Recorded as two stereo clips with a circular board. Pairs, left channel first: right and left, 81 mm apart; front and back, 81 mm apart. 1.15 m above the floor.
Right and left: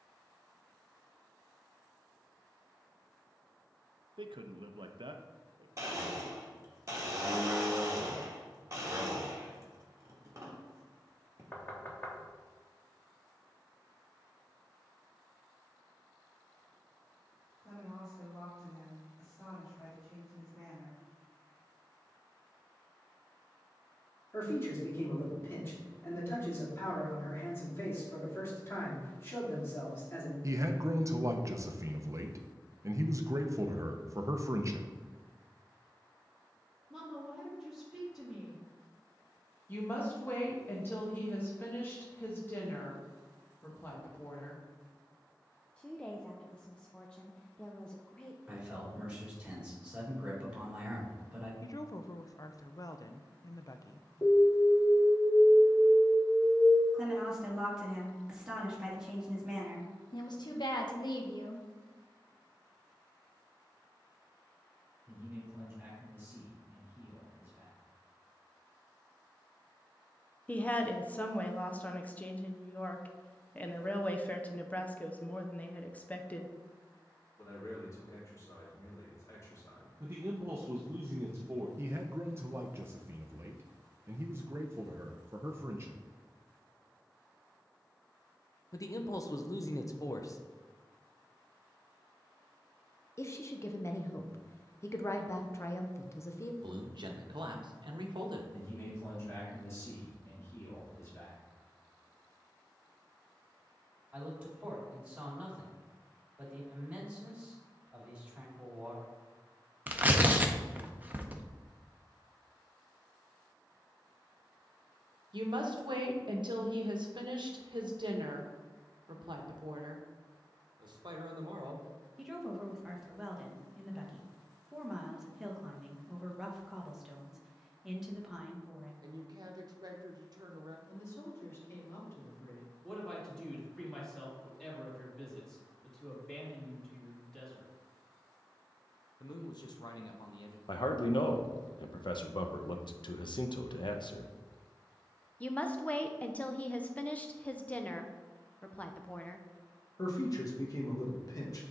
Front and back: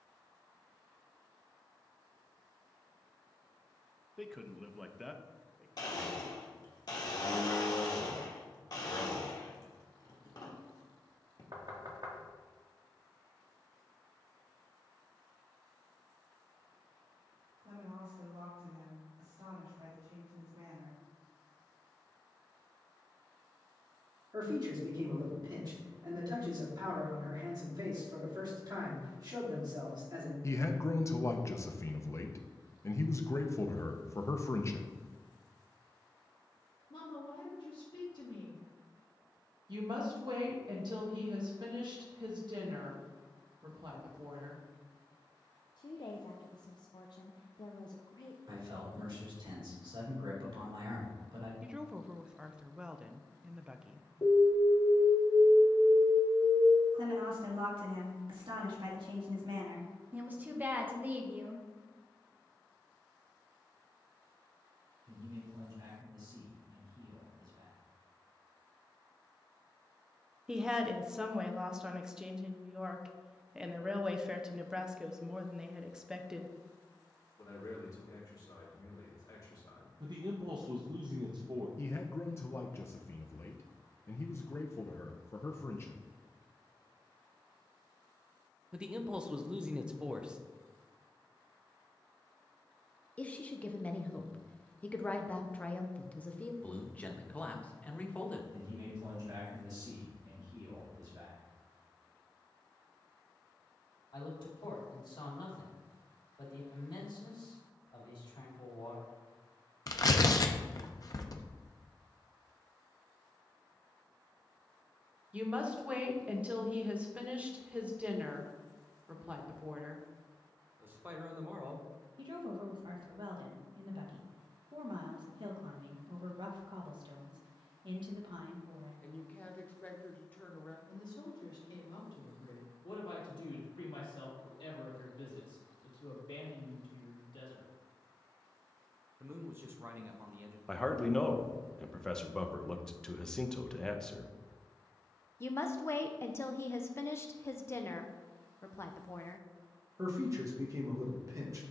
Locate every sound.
4.2 s a man speaking: 90° left, 0.6 m
5.8 s a blender: 40° left, 1.2 m
11.5 s knocking: 155° right, 1.2 m
17.6 s a woman speaking: straight behind, 2.5 m
24.3 s a man speaking: 145° right, 3 m
30.4 s a man speaking: 50° left, 0.7 m
36.9 s a woman speaking: 10° left, 1.8 m
39.7 s a woman speaking: 155° right, 1.4 m
45.8 s a woman speaking: 15° right, 0.6 m
48.5 s a man speaking: 165° left, 3 m
51.6 s a woman speaking: 105° right, 0.5 m
54.2 s an alarm: 35° right, 1.9 m
56.9 s a woman speaking: 170° left, 2 m
60.1 s a woman speaking: 110° right, 0.9 m
65.1 s a man speaking: 160° left, 3 m
70.5 s a woman speaking: 115° right, 0.6 m
77.4 s a man speaking: 40° right, 2.5 m
80.0 s a man speaking: 150° left, 0.7 m
81.8 s a man speaking: 45° left, 0.5 m
88.7 s a man speaking: 105° right, 0.6 m
93.2 s a woman speaking: 60° right, 0.7 m
96.6 s a man speaking: 70° left, 0.9 m
98.5 s a man speaking: 145° right, 2.5 m
104.1 s a man speaking: 15° left, 2.5 m
109.9 s tearing paper: 25° left, 0.6 m
115.3 s a woman speaking: 105° left, 1.0 m
120.8 s a man speaking: 115° left, 1.1 m
122.2 s a woman speaking: 175° left, 1.3 m
129.0 s a woman speaking: 70° left, 1.0 m
130.9 s a woman speaking: 30° right, 1.7 m
132.8 s a man speaking: 5° right, 2 m
139.2 s a man speaking: 120° right, 0.8 m
140.7 s a man speaking: 80° right, 0.7 m
145.4 s a woman speaking: 30° right, 0.6 m
150.0 s a man speaking: 130° right, 1.1 m